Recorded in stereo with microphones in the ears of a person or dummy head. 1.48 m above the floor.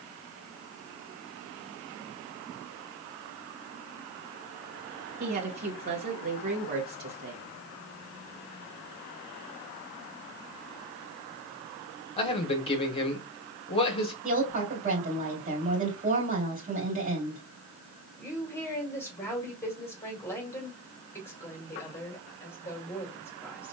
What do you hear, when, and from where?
5.2 s a woman speaking: 50° right (ahead or behind), 1.6 m
12.2 s a man speaking: 25° left (ahead or behind), 1.4 m
14.2 s a woman speaking: 40° right (ahead or behind), 3 m
18.2 s a woman speaking: 10° left (ahead or behind), 3 m